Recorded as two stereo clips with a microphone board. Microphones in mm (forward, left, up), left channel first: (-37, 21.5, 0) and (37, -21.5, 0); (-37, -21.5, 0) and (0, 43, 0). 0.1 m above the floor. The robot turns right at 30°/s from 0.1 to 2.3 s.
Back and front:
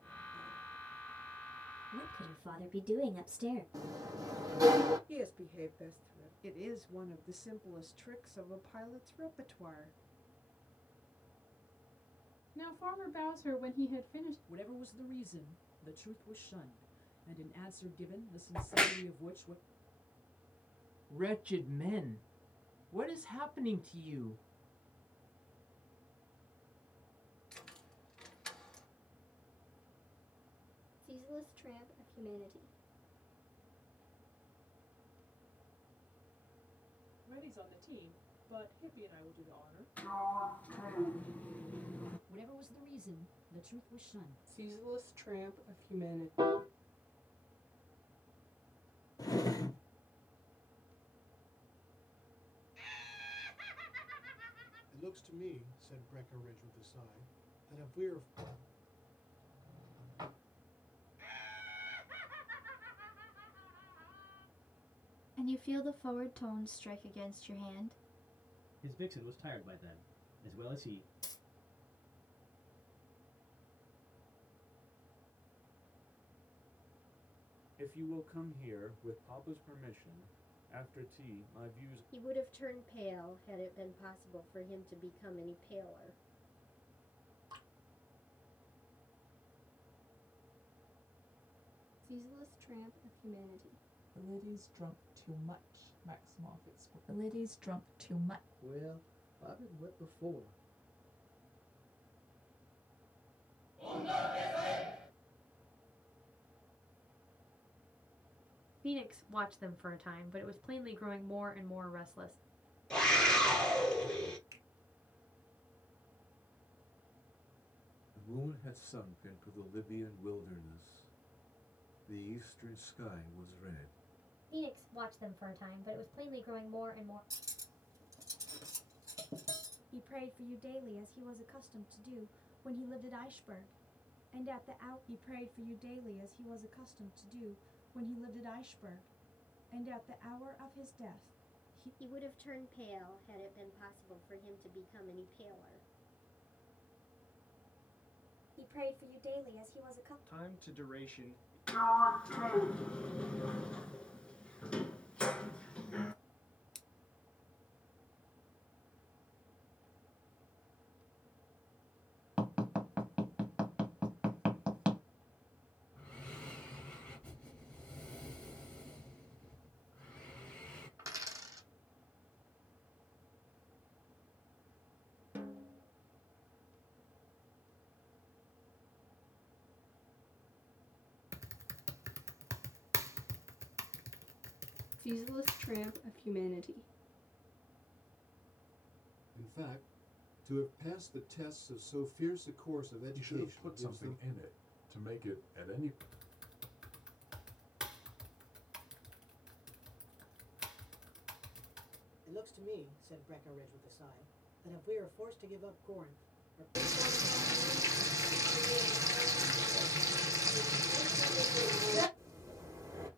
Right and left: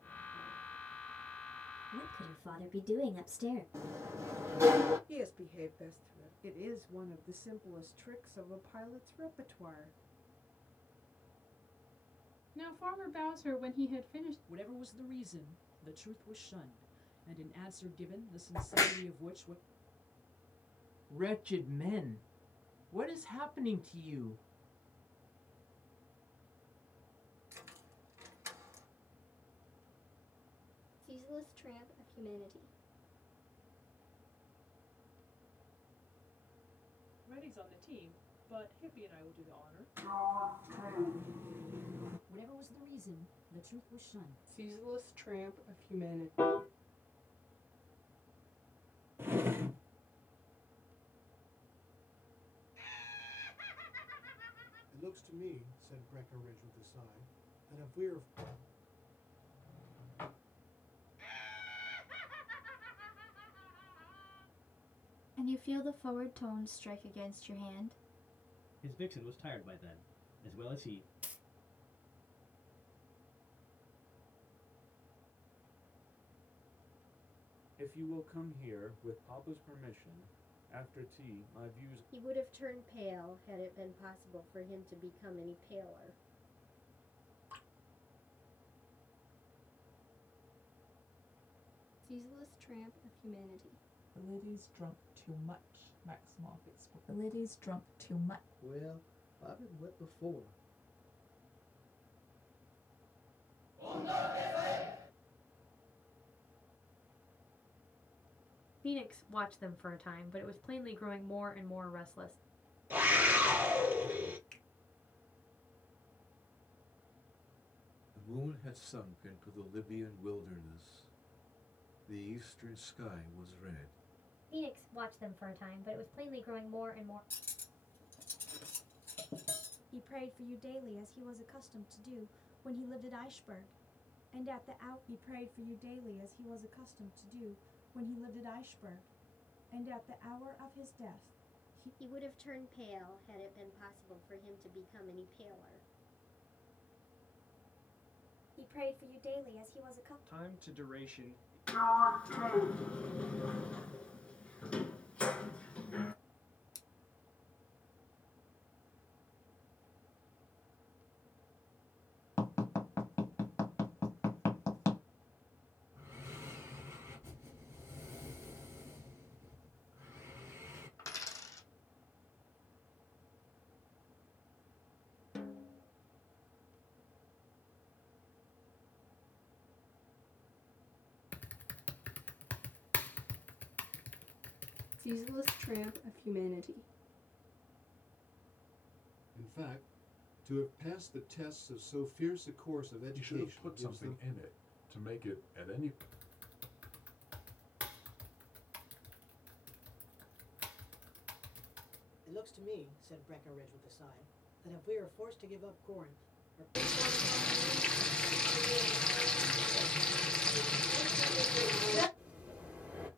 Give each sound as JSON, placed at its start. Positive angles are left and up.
{"t": 1.9, "sound": "a woman speaking", "azimuth_deg": 0, "distance_m": 1.7}
{"t": 3.7, "sound": "a sliding door", "azimuth_deg": 10, "distance_m": 1.0}
{"t": 5.1, "sound": "a woman speaking", "azimuth_deg": 15, "distance_m": 1.8}
{"t": 6.4, "sound": "a woman speaking", "azimuth_deg": 55, "distance_m": 1.3}
{"t": 12.6, "sound": "a woman speaking", "azimuth_deg": 140, "distance_m": 1.7}
{"t": 14.5, "sound": "a woman speaking", "azimuth_deg": 140, "distance_m": 1.3}
{"t": 18.6, "sound": "a crack", "azimuth_deg": -135, "distance_m": 0.9}
{"t": 21.1, "sound": "a man speaking", "azimuth_deg": 15, "distance_m": 1.4}
{"t": 27.5, "sound": "keys jangling", "azimuth_deg": 75, "distance_m": 1.1}
{"t": 31.0, "sound": "a woman speaking", "azimuth_deg": -60, "distance_m": 1.7}
{"t": 37.3, "sound": "a woman speaking", "azimuth_deg": -10, "distance_m": 2.5}
{"t": 40.0, "sound": "a sliding door", "azimuth_deg": 90, "distance_m": 0.6}
{"t": 42.3, "sound": "a woman speaking", "azimuth_deg": 40, "distance_m": 1.9}
{"t": 44.5, "sound": "a woman speaking", "azimuth_deg": 0, "distance_m": 2.5}
{"t": 46.4, "sound": "a piano", "azimuth_deg": -60, "distance_m": 0.8}
{"t": 49.2, "sound": "a drawer", "azimuth_deg": 115, "distance_m": 0.6}
{"t": 52.8, "sound": "laughter", "azimuth_deg": -120, "distance_m": 1.3}
{"t": 54.9, "sound": "a man speaking", "azimuth_deg": 75, "distance_m": 1.5}
{"t": 58.4, "sound": "a drawer", "azimuth_deg": -65, "distance_m": 1.9}
{"t": 61.2, "sound": "laughter", "azimuth_deg": -60, "distance_m": 1.3}
{"t": 65.4, "sound": "a woman speaking", "azimuth_deg": -150, "distance_m": 1.3}
{"t": 68.8, "sound": "a man speaking", "azimuth_deg": -65, "distance_m": 2.5}
{"t": 71.2, "sound": "a dropped coin", "azimuth_deg": 125, "distance_m": 0.8}
{"t": 77.8, "sound": "a man speaking", "azimuth_deg": 20, "distance_m": 1.5}
{"t": 82.1, "sound": "a woman speaking", "azimuth_deg": 100, "distance_m": 1.4}
{"t": 87.5, "sound": "dripping", "azimuth_deg": 0, "distance_m": 1.6}
{"t": 92.0, "sound": "a woman speaking", "azimuth_deg": -30, "distance_m": 1.4}
{"t": 94.2, "sound": "a woman speaking", "azimuth_deg": 0, "distance_m": 2.0}
{"t": 97.1, "sound": "a woman speaking", "azimuth_deg": -105, "distance_m": 1.6}
{"t": 98.6, "sound": "a man speaking", "azimuth_deg": -50, "distance_m": 1.9}
{"t": 103.8, "sound": "a shout", "azimuth_deg": 45, "distance_m": 1.6}
{"t": 108.8, "sound": "a woman speaking", "azimuth_deg": -80, "distance_m": 1.3}
{"t": 112.9, "sound": "a scream", "azimuth_deg": 80, "distance_m": 1.8}
{"t": 114.5, "sound": "a finger snap", "azimuth_deg": -50, "distance_m": 2.0}
{"t": 118.2, "sound": "a man speaking", "azimuth_deg": 150, "distance_m": 1.3}
{"t": 124.5, "sound": "a woman speaking", "azimuth_deg": 5, "distance_m": 2.0}
{"t": 127.3, "sound": "cutlery clinking", "azimuth_deg": -65, "distance_m": 1.6}
{"t": 129.9, "sound": "a woman speaking", "azimuth_deg": -10, "distance_m": 1.1}
{"t": 135.1, "sound": "a woman speaking", "azimuth_deg": 40, "distance_m": 2.0}
{"t": 142.0, "sound": "a woman speaking", "azimuth_deg": 180, "distance_m": 1.3}
{"t": 148.6, "sound": "a woman speaking", "azimuth_deg": 10, "distance_m": 2.5}
{"t": 150.3, "sound": "a man speaking", "azimuth_deg": 105, "distance_m": 1.2}
{"t": 151.7, "sound": "a sliding door", "azimuth_deg": -160, "distance_m": 0.6}
{"t": 156.8, "sound": "scissors", "azimuth_deg": -125, "distance_m": 0.9}
{"t": 162.4, "sound": "tapping", "azimuth_deg": -100, "distance_m": 1.5}
{"t": 165.9, "sound": "breathing", "azimuth_deg": 80, "distance_m": 1.8}
{"t": 171.0, "sound": "a dropped coin", "azimuth_deg": -80, "distance_m": 0.9}
{"t": 175.3, "sound": "a snare drum", "azimuth_deg": -45, "distance_m": 1.2}
{"t": 181.3, "sound": "typing on a keyboard", "azimuth_deg": -65, "distance_m": 0.6}
{"t": 185.0, "sound": "a woman speaking", "azimuth_deg": 85, "distance_m": 1.4}
{"t": 189.3, "sound": "a man speaking", "azimuth_deg": -10, "distance_m": 2.5}
{"t": 193.2, "sound": "a man speaking", "azimuth_deg": -65, "distance_m": 1.9}
{"t": 196.0, "sound": "typing on a keyboard", "azimuth_deg": 35, "distance_m": 1.6}
{"t": 202.3, "sound": "a man speaking", "azimuth_deg": -45, "distance_m": 2.0}
{"t": 206.8, "sound": "frying", "azimuth_deg": -50, "distance_m": 0.9}
{"t": 212.2, "sound": "breathing", "azimuth_deg": -5, "distance_m": 2.0}